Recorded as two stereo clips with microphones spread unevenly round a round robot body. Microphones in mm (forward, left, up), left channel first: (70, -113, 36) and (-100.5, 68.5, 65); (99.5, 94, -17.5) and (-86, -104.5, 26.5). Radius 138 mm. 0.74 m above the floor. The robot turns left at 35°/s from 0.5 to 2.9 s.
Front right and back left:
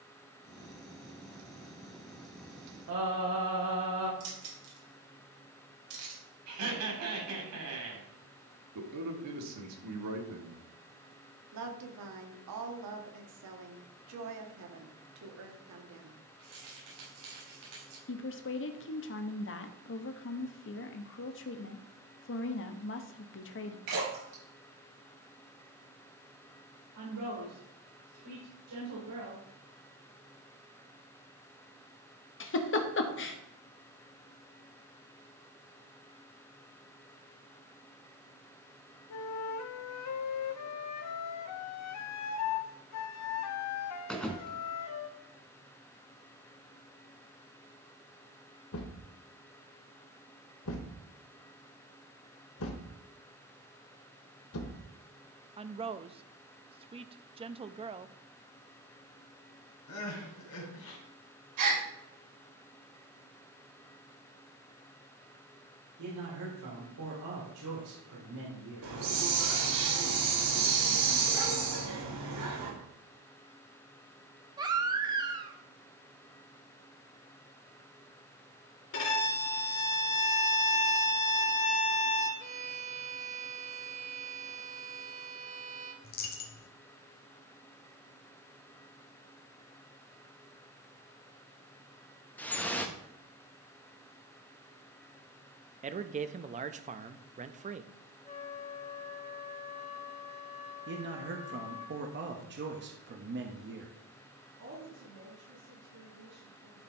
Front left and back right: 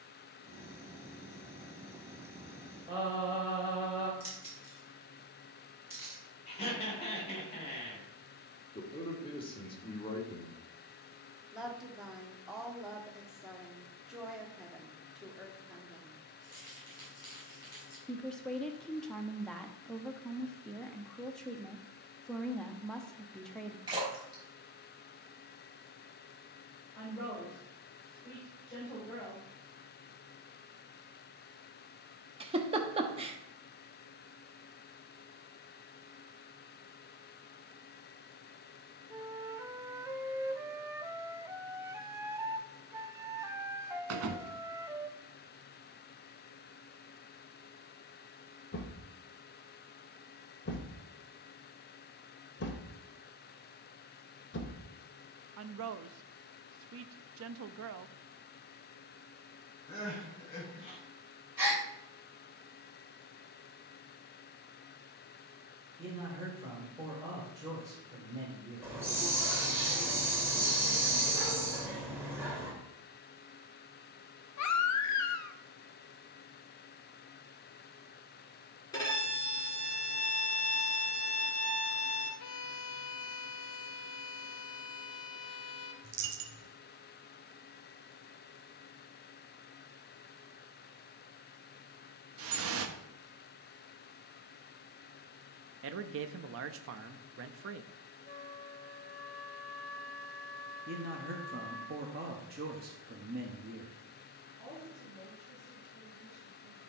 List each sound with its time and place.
2.9 s singing: 150° left, 3 m
4.2 s keys jangling: 145° left, 3 m
6.5 s laughter: 115° left, 3 m
8.8 s a man speaking: 115° left, 1.7 m
11.5 s a woman speaking: 135° left, 1.6 m
16.4 s keys jangling: 125° left, 4.5 m
18.1 s a woman speaking: 35° right, 0.8 m
23.9 s a splash: 150° left, 5 m
26.9 s a woman speaking: 130° left, 4 m
32.4 s a giggle: 60° right, 1.0 m
39.1 s a flute: 50° right, 0.7 m
44.1 s a thud: 135° right, 1.1 m
48.7 s a thud: 5° right, 1.1 m
55.6 s a woman speaking: 160° right, 0.5 m
59.9 s crying: 20° right, 3 m
61.6 s a gasp: 145° left, 3.5 m
66.0 s a man speaking: 145° left, 3 m
68.8 s a hiss: 145° left, 2 m
74.6 s a baby crying: 55° left, 0.8 m
78.9 s a violin: 30° right, 3 m
82.4 s a violin: 70° left, 0.9 m
86.0 s a dropped coin: 100° right, 0.9 m
92.4 s dripping: 120° right, 1.0 m
95.8 s a man speaking: 170° right, 0.6 m
98.2 s a flute: straight ahead, 1.1 m
100.9 s a man speaking: 170° left, 1.1 m
104.6 s a woman speaking: 140° left, 5.5 m